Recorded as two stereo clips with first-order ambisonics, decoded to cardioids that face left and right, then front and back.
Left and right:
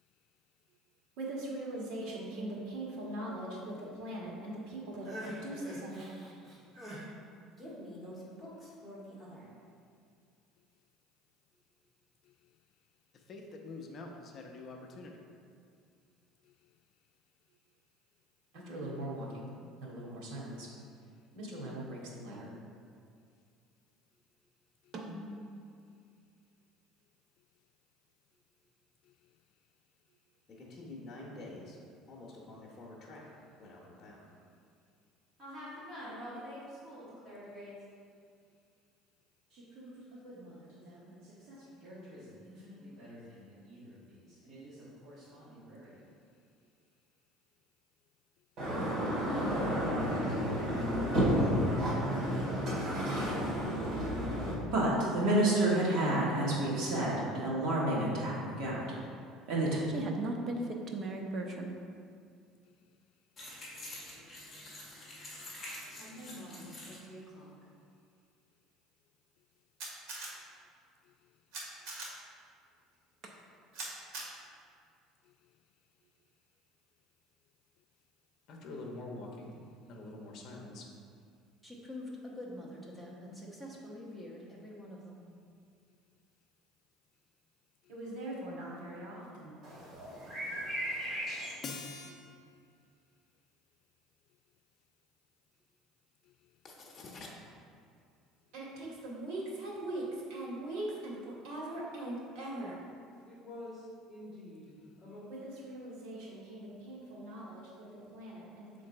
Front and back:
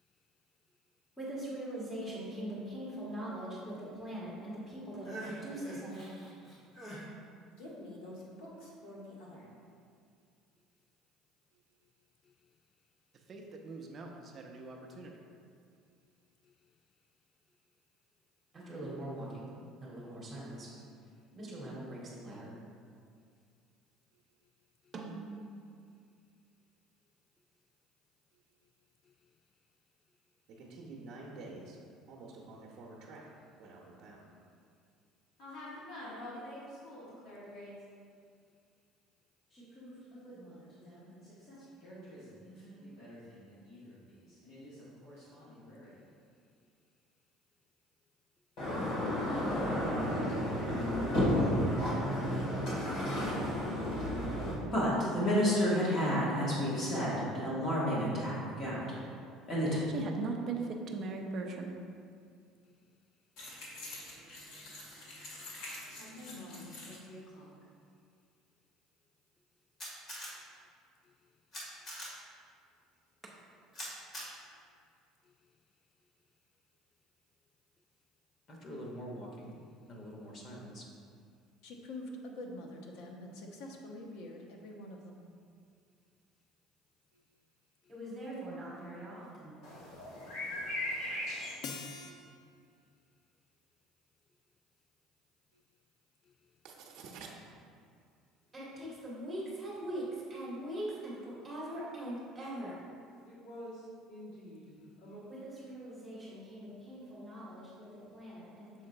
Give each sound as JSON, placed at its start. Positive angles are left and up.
{"t": 1.2, "sound": "a woman speaking", "azimuth_deg": -75, "distance_m": 1.7}
{"t": 5.0, "sound": "crying", "azimuth_deg": -40, "distance_m": 1.2}
{"t": 7.6, "sound": "a woman speaking", "azimuth_deg": 0, "distance_m": 1.9}
{"t": 13.1, "sound": "a man speaking", "azimuth_deg": 125, "distance_m": 0.6}
{"t": 18.5, "sound": "a man speaking", "azimuth_deg": -100, "distance_m": 1.7}
{"t": 24.9, "sound": "a snare drum", "azimuth_deg": -125, "distance_m": 0.5}
{"t": 30.5, "sound": "a man speaking", "azimuth_deg": 155, "distance_m": 0.8}
{"t": 35.4, "sound": "a woman speaking", "azimuth_deg": -25, "distance_m": 1.8}
{"t": 39.5, "sound": "a woman speaking", "azimuth_deg": -60, "distance_m": 1.3}
{"t": 41.8, "sound": "a man speaking", "azimuth_deg": -30, "distance_m": 1.6}
{"t": 48.6, "sound": "a door slam", "azimuth_deg": -40, "distance_m": 1.9}
{"t": 54.6, "sound": "a woman speaking", "azimuth_deg": -60, "distance_m": 1.7}
{"t": 59.9, "sound": "a woman speaking", "azimuth_deg": -140, "distance_m": 0.6}
{"t": 63.4, "sound": "keys jangling", "azimuth_deg": 15, "distance_m": 1.6}
{"t": 66.0, "sound": "a woman speaking", "azimuth_deg": -10, "distance_m": 1.9}
{"t": 69.8, "sound": "a camera shutter", "azimuth_deg": -65, "distance_m": 1.5}
{"t": 73.2, "sound": "chopping", "azimuth_deg": -95, "distance_m": 0.6}
{"t": 78.5, "sound": "a man speaking", "azimuth_deg": 55, "distance_m": 0.8}
{"t": 81.6, "sound": "a woman speaking", "azimuth_deg": -5, "distance_m": 0.8}
{"t": 87.9, "sound": "a woman speaking", "azimuth_deg": -105, "distance_m": 1.9}
{"t": 89.6, "sound": "a bird", "azimuth_deg": -25, "distance_m": 1.5}
{"t": 91.6, "sound": "a guitar", "azimuth_deg": 30, "distance_m": 0.6}
{"t": 96.7, "sound": "writing", "azimuth_deg": 150, "distance_m": 0.7}
{"t": 98.5, "sound": "a woman speaking", "azimuth_deg": -95, "distance_m": 2.0}
{"t": 103.2, "sound": "a woman speaking", "azimuth_deg": -5, "distance_m": 1.7}
{"t": 105.3, "sound": "a woman speaking", "azimuth_deg": -100, "distance_m": 1.6}